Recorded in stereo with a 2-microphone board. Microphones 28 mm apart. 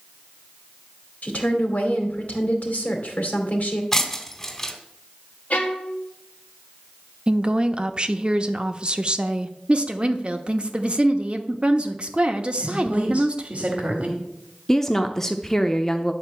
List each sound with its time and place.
1.2 s a woman speaking: 60° left (ahead or behind), 2.5 m
3.9 s breaking glass: 15° left (ahead or behind), 1.7 m
5.5 s a violin: 55° left (ahead or behind), 1.8 m
7.3 s a woman speaking: 30° right (ahead or behind), 0.8 m
9.7 s a woman speaking: 35° right (ahead or behind), 0.9 m
12.6 s a woman speaking: 45° right (ahead or behind), 1.6 m
14.7 s a woman speaking: 15° left (ahead or behind), 0.7 m